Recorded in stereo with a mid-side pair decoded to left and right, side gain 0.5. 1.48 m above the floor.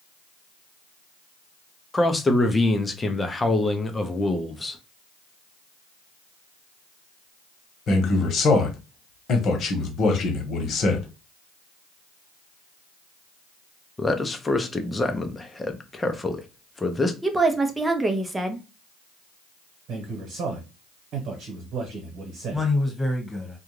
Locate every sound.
1.9 s a man speaking: 20° left, 0.6 m
7.9 s a man speaking: 55° left, 1.1 m
14.0 s a man speaking: 15° left, 0.7 m
17.2 s a woman speaking: 15° right, 0.7 m
19.9 s a man speaking: 65° right, 1.3 m
22.5 s a man speaking: straight ahead, 1.6 m